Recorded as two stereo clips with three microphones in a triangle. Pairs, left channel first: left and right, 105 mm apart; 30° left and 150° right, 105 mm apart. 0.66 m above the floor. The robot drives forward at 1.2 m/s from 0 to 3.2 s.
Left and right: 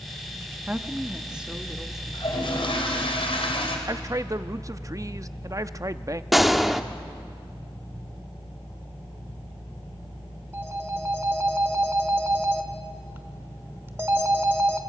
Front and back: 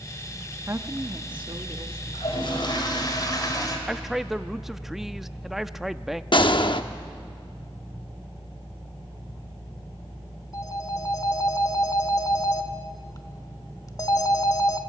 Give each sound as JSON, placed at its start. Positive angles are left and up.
{"t": 0.7, "sound": "a woman speaking", "azimuth_deg": -140, "distance_m": 0.8}
{"t": 2.1, "sound": "a toilet flushing", "azimuth_deg": 55, "distance_m": 3.5}
{"t": 3.9, "sound": "a man speaking", "azimuth_deg": -65, "distance_m": 0.6}
{"t": 6.3, "sound": "a gunshot", "azimuth_deg": 0, "distance_m": 0.8}
{"t": 10.5, "sound": "a phone ringing", "azimuth_deg": -25, "distance_m": 1.3}